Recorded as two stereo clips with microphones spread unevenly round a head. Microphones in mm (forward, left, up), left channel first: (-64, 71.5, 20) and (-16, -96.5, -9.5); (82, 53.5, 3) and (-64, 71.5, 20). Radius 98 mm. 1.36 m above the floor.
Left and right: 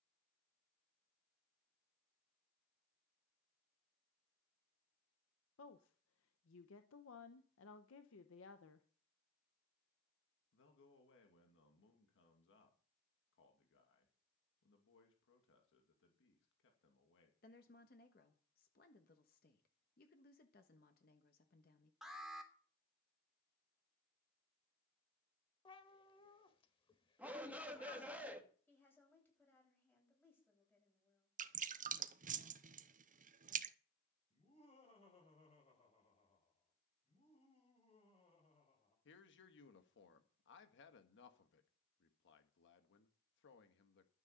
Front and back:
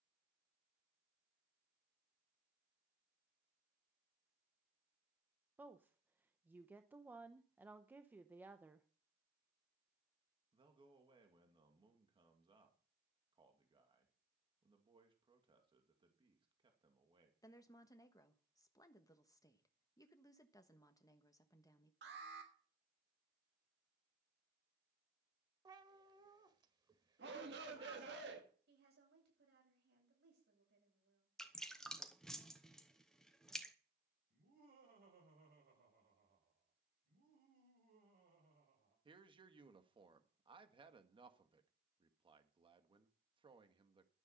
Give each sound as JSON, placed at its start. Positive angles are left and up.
{"t": 5.6, "sound": "a woman speaking", "azimuth_deg": 95, "distance_m": 0.9}
{"t": 10.5, "sound": "a man speaking", "azimuth_deg": 115, "distance_m": 2.5}
{"t": 17.4, "sound": "a woman speaking", "azimuth_deg": 60, "distance_m": 1.2}
{"t": 22.0, "sound": "an alarm", "azimuth_deg": -165, "distance_m": 2.5}
{"t": 25.6, "sound": "a cat meowing", "azimuth_deg": 135, "distance_m": 1.4}
{"t": 27.2, "sound": "a shout", "azimuth_deg": -155, "distance_m": 2.5}
{"t": 28.7, "sound": "a woman speaking", "azimuth_deg": -175, "distance_m": 9.0}
{"t": 31.4, "sound": "dripping", "azimuth_deg": -90, "distance_m": 0.7}
{"t": 34.3, "sound": "laughter", "azimuth_deg": 155, "distance_m": 8.0}
{"t": 39.0, "sound": "a man speaking", "azimuth_deg": 115, "distance_m": 1.7}